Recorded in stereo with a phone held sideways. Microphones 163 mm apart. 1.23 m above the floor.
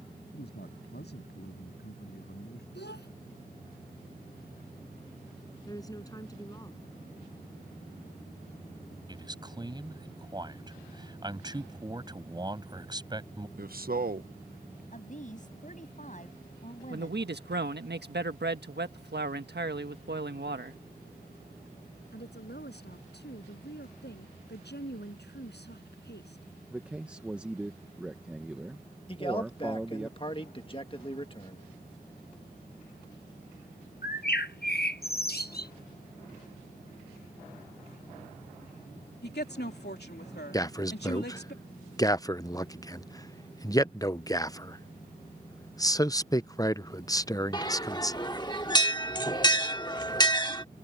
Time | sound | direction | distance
0.3 | a man speaking | 85° left | ?
2.8 | a child speaking | 85° left | ?
5.7 | a woman speaking | 20° left (ahead or behind) | ?
9.1 | a man speaking | 25° right (ahead or behind) | ?
13.6 | a man speaking | 60° right (ahead or behind) | ?
14.9 | a woman speaking | 50° left (ahead or behind) | ?
16.9 | a man speaking | 90° right | ?
22.1 | a woman speaking | 85° left | ?
26.7 | a man speaking | 5° right (ahead or behind) | ?
29.1 | a man speaking | 30° left (ahead or behind) | ?
34.0 | a bird | 70° left (ahead or behind) | ?
39.2 | a woman speaking | 80° left | ?
40.5 | a man speaking | 20° left (ahead or behind) | ?
47.5 | a bell | 25° left (ahead or behind) | ?